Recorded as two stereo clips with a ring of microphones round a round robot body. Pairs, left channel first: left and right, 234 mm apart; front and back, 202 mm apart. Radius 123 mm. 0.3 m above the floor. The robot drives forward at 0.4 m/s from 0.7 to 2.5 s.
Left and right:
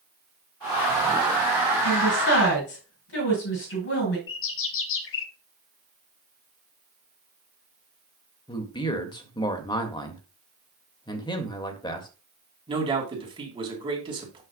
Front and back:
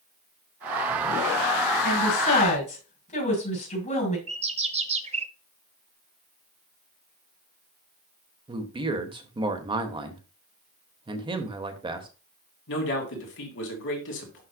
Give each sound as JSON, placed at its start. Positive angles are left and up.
{"t": 1.8, "sound": "a woman speaking", "azimuth_deg": 55, "distance_m": 6.5}
{"t": 4.3, "sound": "a bird", "azimuth_deg": 120, "distance_m": 1.0}
{"t": 8.5, "sound": "a man speaking", "azimuth_deg": 140, "distance_m": 1.4}
{"t": 12.7, "sound": "a man speaking", "azimuth_deg": -25, "distance_m": 2.5}